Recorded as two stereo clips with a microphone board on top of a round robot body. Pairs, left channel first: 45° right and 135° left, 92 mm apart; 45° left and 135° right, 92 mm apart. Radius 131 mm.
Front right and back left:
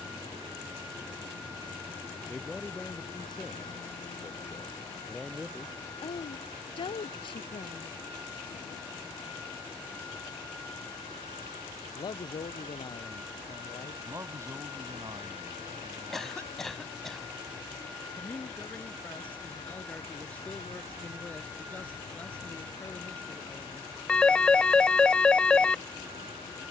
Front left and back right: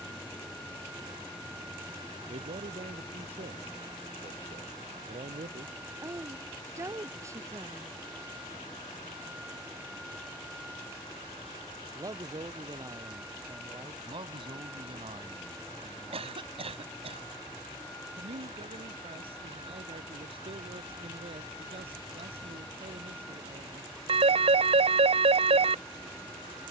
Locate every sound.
2.3 s a man speaking: 130° right
6.0 s a woman speaking: 75° right
11.9 s a man speaking: 85° right
14.0 s a man speaking: 165° right
16.1 s a cough: 130° right
18.2 s a man speaking: 120° right
24.1 s a phone ringing: 125° right